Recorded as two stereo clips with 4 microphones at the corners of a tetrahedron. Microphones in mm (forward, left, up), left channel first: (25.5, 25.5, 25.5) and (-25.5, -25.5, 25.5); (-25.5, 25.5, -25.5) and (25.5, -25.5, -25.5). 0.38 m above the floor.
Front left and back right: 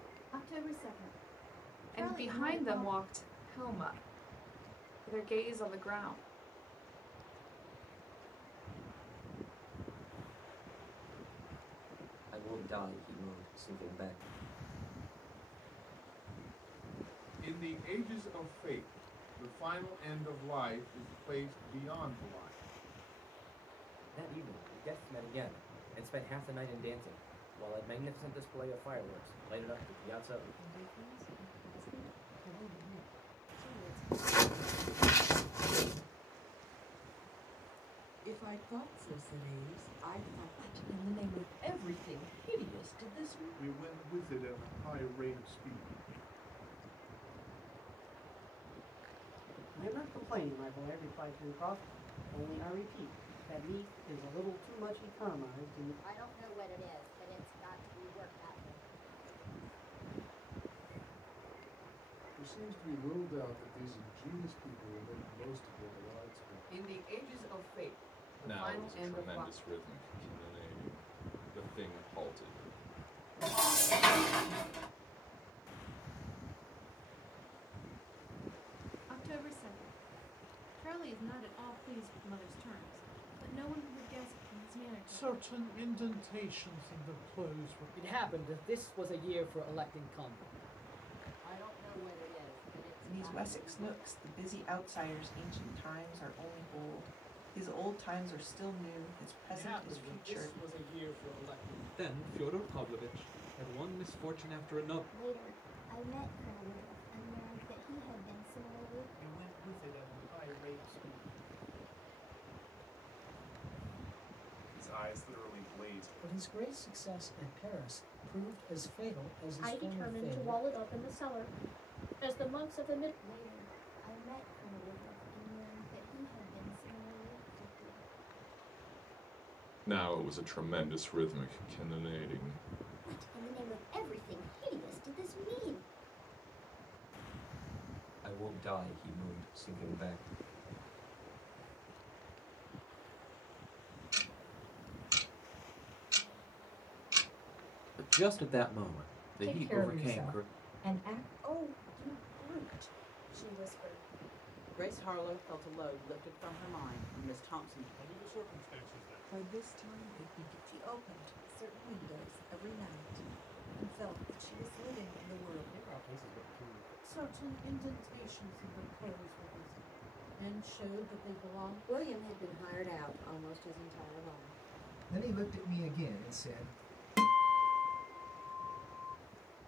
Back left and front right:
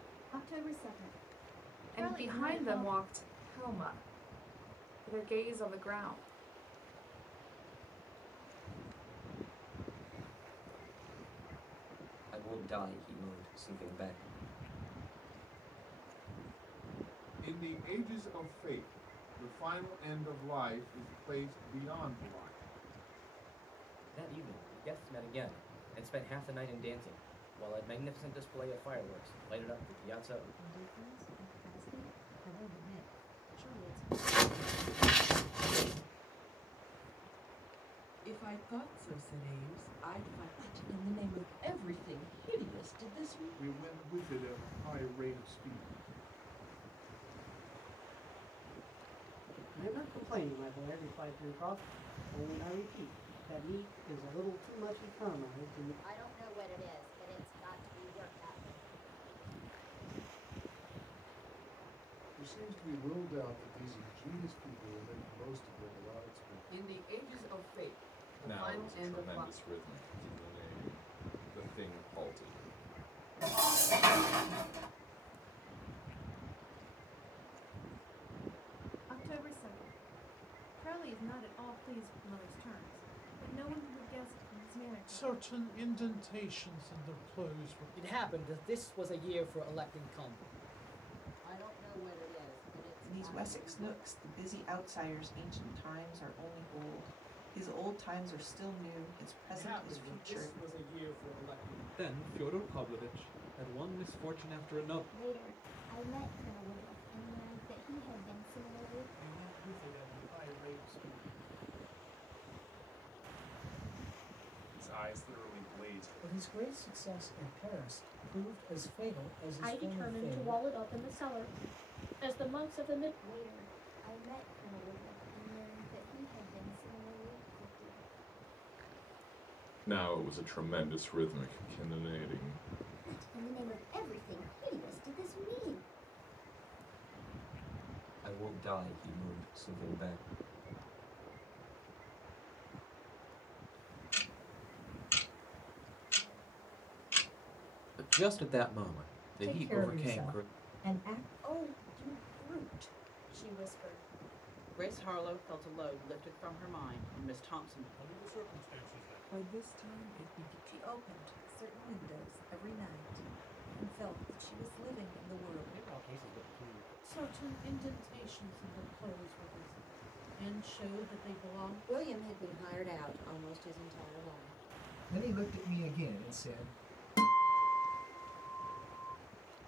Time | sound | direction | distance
0.3 | a woman speaking | 15° right | 1.2 m
1.9 | a woman speaking | 20° right | 0.8 m
12.3 | a man speaking | 135° right | 1.4 m
17.4 | a man speaking | 40° right | 2.0 m
24.1 | a man speaking | 150° right | 1.0 m
30.6 | a woman speaking | 35° left | 1.5 m
34.1 | scissors | 55° left | 0.8 m
38.2 | a woman speaking | 155° right | 1.7 m
40.6 | a woman speaking | 20° right | 2.5 m
43.6 | a man speaking | 45° right | 2 m
49.8 | a man speaking | 5° right | 2 m
56.0 | a woman speaking | 35° left | 0.8 m
62.4 | a man speaking | 5° left | 1.5 m
66.7 | a man speaking | 45° right | 2.5 m
68.5 | a man speaking | 110° left | 1.1 m
73.4 | dishes clattering | 35° right | 1.0 m
79.1 | a woman speaking | 125° left | 1.1 m
85.1 | a man speaking | 155° right | 0.8 m
88.0 | a man speaking | 130° right | 0.8 m
91.4 | a woman speaking | 40° right | 2.5 m
93.0 | a woman speaking | 20° right | 2.5 m
99.5 | a man speaking | 40° right | 2.5 m
102.0 | a man speaking | 70° right | 1.1 m
105.1 | a woman speaking | 75° left | 1.4 m
109.2 | a man speaking | 5° right | 2 m
114.8 | a man speaking | 5° right | 2 m
116.2 | a man speaking | 35° right | 1.6 m
119.6 | a woman speaking | 5° left | 1.9 m
123.2 | a woman speaking | 15° right | 2.5 m
129.9 | a man speaking | 155° left | 0.8 m
133.1 | a woman speaking | 130° left | 1.6 m
138.2 | a man speaking | 45° right | 3 m
144.1 | ticking | 165° right | 1.1 m
148.0 | a man speaking | 55° left | 0.8 m
149.4 | a woman speaking | 55° right | 2 m
151.4 | a woman speaking | 140° right | 1.7 m
154.8 | a woman speaking | 60° left | 1.0 m
158.0 | a man speaking | 110° left | 1.1 m
159.3 | a woman speaking | 75° right | 1.1 m
160.7 | a woman speaking | 90° right | 1.3 m
165.7 | a man speaking | 15° left | 1.6 m
167.0 | a man speaking | 145° right | 1.1 m
171.9 | a woman speaking | 55° left | 1.2 m
175.1 | a man speaking | straight ahead | 2.5 m
177.2 | a guitar | 140° left | 0.6 m